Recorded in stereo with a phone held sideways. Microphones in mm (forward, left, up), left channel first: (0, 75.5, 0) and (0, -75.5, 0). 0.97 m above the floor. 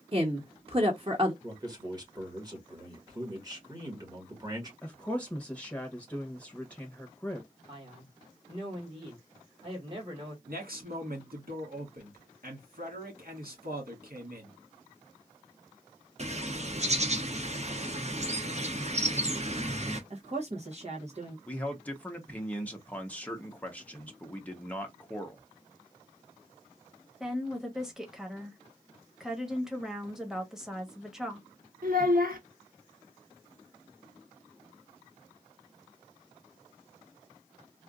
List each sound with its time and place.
0.1 s a woman speaking: 35° right (ahead or behind), 0.9 m
1.4 s a man speaking: 25° right (ahead or behind), 1.6 m
4.8 s a woman speaking: 10° left (ahead or behind), 0.9 m
7.7 s a man speaking: 35° right (ahead or behind), 1.9 m
10.5 s a man speaking: 75° right (ahead or behind), 1.9 m
16.2 s a bird: 45° right (ahead or behind), 0.8 m
20.1 s a woman speaking: 45° right (ahead or behind), 0.8 m
21.5 s a man speaking: 10° left (ahead or behind), 0.8 m
27.2 s a woman speaking: 5° right (ahead or behind), 1.1 m
31.8 s a child speaking: 70° right (ahead or behind), 0.9 m